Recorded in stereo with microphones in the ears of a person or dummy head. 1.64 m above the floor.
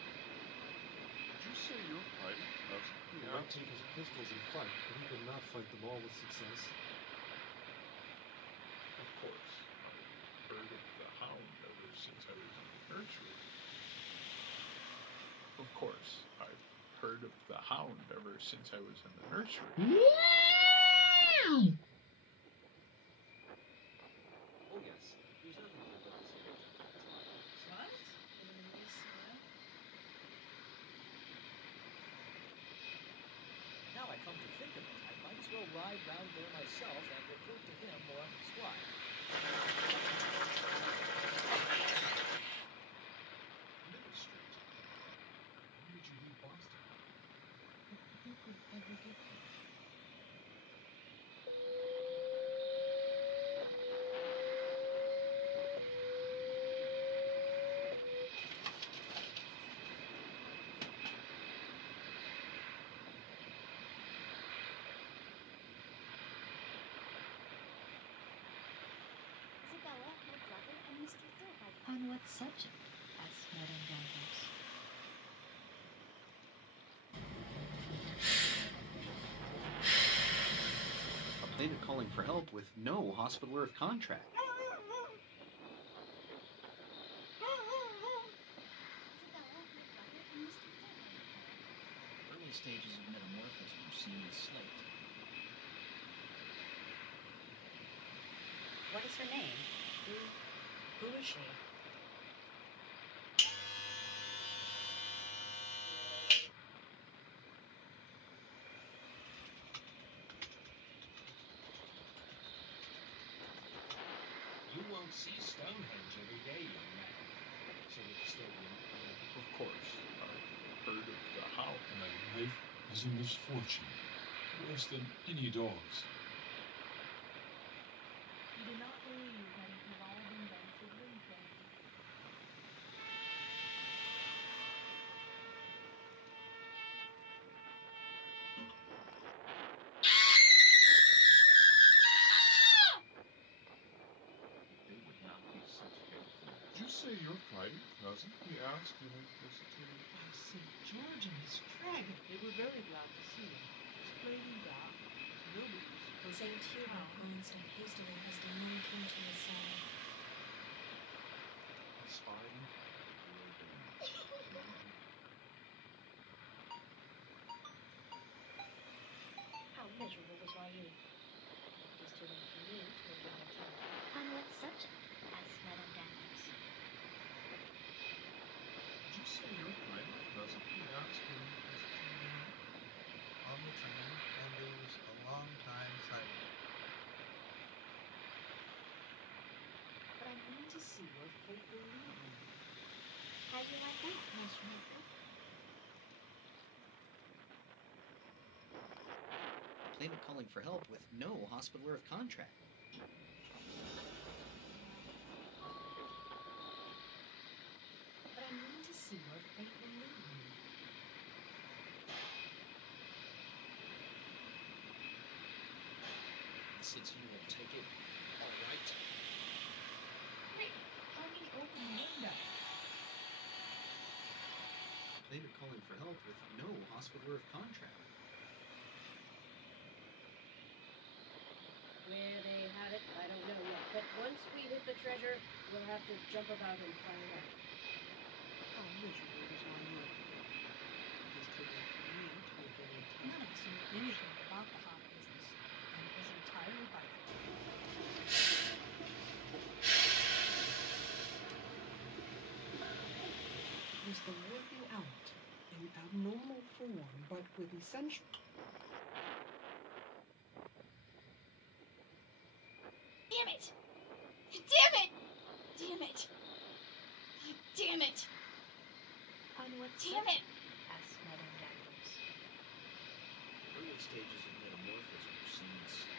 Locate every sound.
1.4 s a man speaking: 15° right (ahead or behind), 0.5 m
3.2 s a man speaking: 30° left (ahead or behind), 0.8 m
9.0 s a man speaking: 60° left (ahead or behind), 0.8 m
15.6 s a man speaking: 25° right (ahead or behind), 0.7 m
19.8 s a scream: 75° left (ahead or behind), 0.6 m
24.7 s a man speaking: 25° right (ahead or behind), 0.8 m
27.6 s a woman speaking: 40° left (ahead or behind), 0.9 m
33.9 s a man speaking: 15° left (ahead or behind), 0.6 m
39.3 s boiling: 45° left (ahead or behind), 0.9 m
41.4 s a squeak: 15° left (ahead or behind), 1.4 m
43.8 s a man speaking: centre (ahead or behind), 1.2 m
47.9 s a man speaking: 5° left (ahead or behind), 1.3 m
51.5 s an alarm: 40° left (ahead or behind), 0.8 m
58.4 s tapping: 20° right (ahead or behind), 1.1 m
69.6 s a woman speaking: 15° left (ahead or behind), 0.8 m
71.8 s a woman speaking: 15° left (ahead or behind), 1.3 m
77.1 s breathing: 40° left (ahead or behind), 1.6 m
81.4 s a man speaking: 30° right (ahead or behind), 0.6 m
84.3 s a dog barking: 25° left (ahead or behind), 1.0 m
89.1 s a woman speaking: 75° left (ahead or behind), 0.9 m
92.3 s a man speaking: 60° right (ahead or behind), 1.3 m
98.9 s a woman speaking: centre (ahead or behind), 1.1 m
103.4 s a buzzer: 40° left (ahead or behind), 0.8 m
109.2 s typing on a keyboard: 15° right (ahead or behind), 0.8 m
114.7 s a man speaking: 20° left (ahead or behind), 1.1 m
119.3 s a man speaking: 40° left (ahead or behind), 0.5 m
121.9 s a man speaking: 25° left (ahead or behind), 1.1 m
128.6 s a woman speaking: 15° left (ahead or behind), 1.3 m
132.9 s a trumpet: 25° right (ahead or behind), 1.3 m
138.6 s a toilet flushing: 75° left (ahead or behind), 0.9 m
140.0 s a scream: 30° left (ahead or behind), 0.8 m
144.7 s a man speaking: 20° right (ahead or behind), 1.1 m
146.7 s a man speaking: 20° left (ahead or behind), 0.6 m
150.1 s a woman speaking: 55° right (ahead or behind), 1.3 m
152.3 s a woman speaking: 55° left (ahead or behind), 0.7 m
156.3 s a woman speaking: 65° left (ahead or behind), 0.8 m
162.0 s a man speaking: 35° right (ahead or behind), 1.1 m
164.0 s a giggle: 25° left (ahead or behind), 0.9 m
166.7 s a ringtone: 25° right (ahead or behind), 1.0 m
169.7 s a woman speaking: centre (ahead or behind), 0.8 m
174.1 s a woman speaking: 5° right (ahead or behind), 0.6 m
179.1 s a man speaking: 70° right (ahead or behind), 1.2 m
183.4 s a man speaking: 80° left, 1.0 m
190.2 s a woman speaking: 20° left (ahead or behind), 1.0 m
193.5 s a woman speaking: 50° left (ahead or behind), 0.7 m
199.8 s a man speaking: 45° right (ahead or behind), 0.6 m
202.6 s a sliding door: 35° right (ahead or behind), 1.1 m
208.4 s a woman speaking: 10° left (ahead or behind), 1.2 m
212.1 s a gunshot: 20° left (ahead or behind), 1.6 m
216.7 s a man speaking: 50° left (ahead or behind), 0.7 m
220.4 s a woman speaking: 65° right (ahead or behind), 1.3 m
221.8 s a blender: 25° left (ahead or behind), 1.2 m
225.1 s a man speaking: 5° left (ahead or behind), 1.2 m
232.1 s a woman speaking: 45° right (ahead or behind), 0.7 m
238.7 s a woman speaking: 65° left (ahead or behind), 0.7 m
243.2 s a woman speaking: 75° right (ahead or behind), 1.0 m
247.3 s breathing: 55° right (ahead or behind), 0.9 m
253.9 s a woman speaking: 10° left (ahead or behind), 1.1 m
258.3 s dishes clattering: 10° left (ahead or behind), 1.5 m
263.3 s a shout: 30° left (ahead or behind), 0.6 m
269.6 s a woman speaking: 5° left (ahead or behind), 0.7 m
273.7 s a man speaking: 50° left (ahead or behind), 0.9 m